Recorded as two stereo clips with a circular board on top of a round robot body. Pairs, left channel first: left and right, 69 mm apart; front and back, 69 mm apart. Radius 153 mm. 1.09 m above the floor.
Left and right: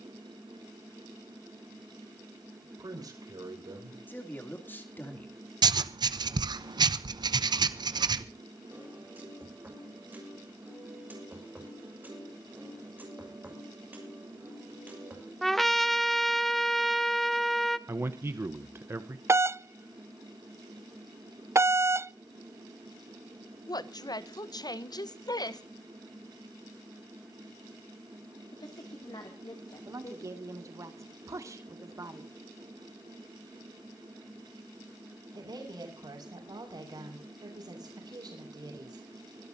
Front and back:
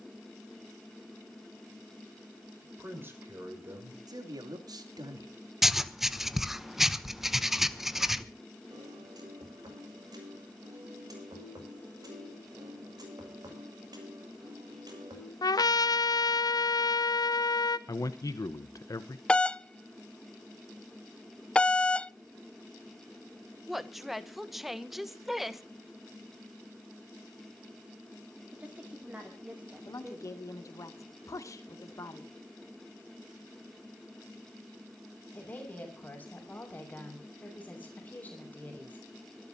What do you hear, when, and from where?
2.6 s a man speaking: 120° right, 6 m
4.1 s a man speaking: 155° left, 3.5 m
5.6 s writing: 95° right, 1.0 m
8.7 s a piano: 155° right, 7 m
15.4 s a trumpet: 5° left, 1.1 m
17.9 s a man speaking: 35° right, 1.2 m
19.3 s a doorbell: 70° right, 0.6 m
23.7 s a woman speaking: 95° left, 1.3 m
28.5 s a woman speaking: 110° left, 3 m
29.9 s a woman speaking: 45° right, 2.5 m
35.3 s a woman speaking: 70° right, 6 m